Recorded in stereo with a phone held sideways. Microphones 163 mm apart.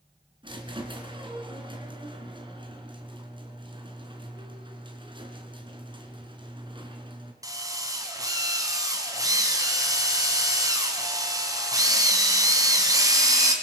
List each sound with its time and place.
0.4 s a squeak: 30° right (ahead or behind), 3.5 m
7.4 s a drill: 20° right (ahead or behind), 3.5 m